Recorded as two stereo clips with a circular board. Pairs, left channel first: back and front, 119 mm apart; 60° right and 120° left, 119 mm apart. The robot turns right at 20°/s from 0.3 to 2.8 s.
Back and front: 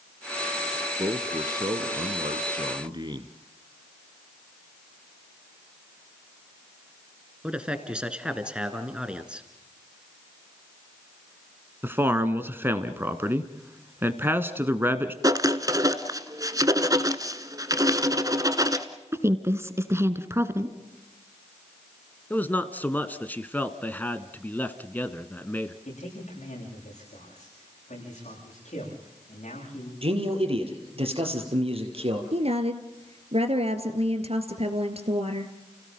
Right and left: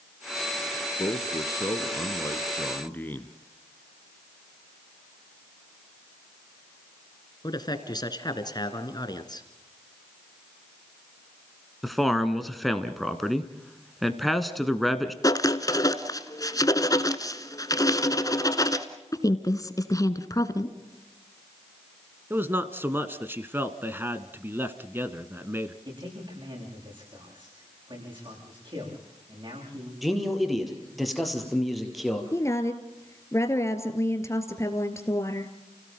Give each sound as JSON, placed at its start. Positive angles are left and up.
{"t": 1.0, "sound": "a man speaking", "azimuth_deg": -30, "distance_m": 1.6}
{"t": 7.4, "sound": "a man speaking", "azimuth_deg": -75, "distance_m": 1.9}
{"t": 11.8, "sound": "a man speaking", "azimuth_deg": 25, "distance_m": 1.2}
{"t": 15.2, "sound": "writing", "azimuth_deg": -30, "distance_m": 1.0}
{"t": 19.1, "sound": "a woman speaking", "azimuth_deg": -45, "distance_m": 1.4}
{"t": 22.3, "sound": "a man speaking", "azimuth_deg": 140, "distance_m": 1.0}
{"t": 25.9, "sound": "a man speaking", "azimuth_deg": 165, "distance_m": 9.5}
{"t": 30.0, "sound": "a man speaking", "azimuth_deg": 30, "distance_m": 4.0}
{"t": 32.3, "sound": "a woman speaking", "azimuth_deg": 0, "distance_m": 2.0}